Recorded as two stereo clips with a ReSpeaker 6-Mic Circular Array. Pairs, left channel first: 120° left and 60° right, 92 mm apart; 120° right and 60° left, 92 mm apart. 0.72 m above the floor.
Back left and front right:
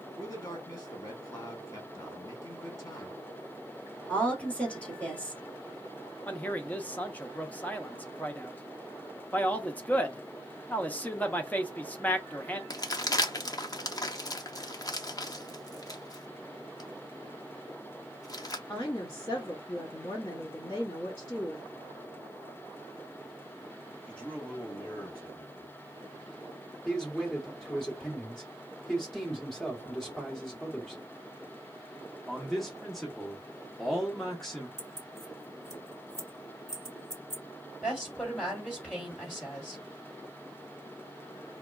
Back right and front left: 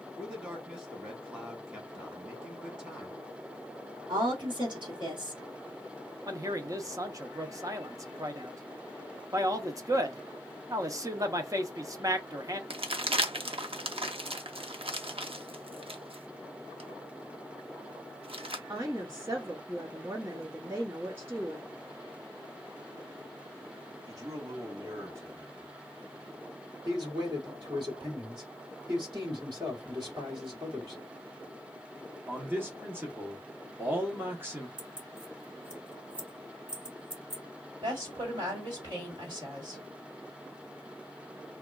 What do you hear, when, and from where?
0.2 s a man speaking: 120° left, 1.1 m
4.1 s a woman speaking: 50° left, 1.5 m
6.3 s a man speaking: 60° left, 0.5 m
12.7 s crumpling: 70° left, 0.5 m
18.7 s a woman speaking: 105° left, 1.3 m
24.1 s a man speaking: 55° left, 1.3 m
26.9 s a man speaking: 35° left, 1.5 m
32.3 s a man speaking: 40° left, 0.8 m
34.8 s keys jangling: 35° left, 1.8 m
37.8 s a woman speaking: 40° left, 1.8 m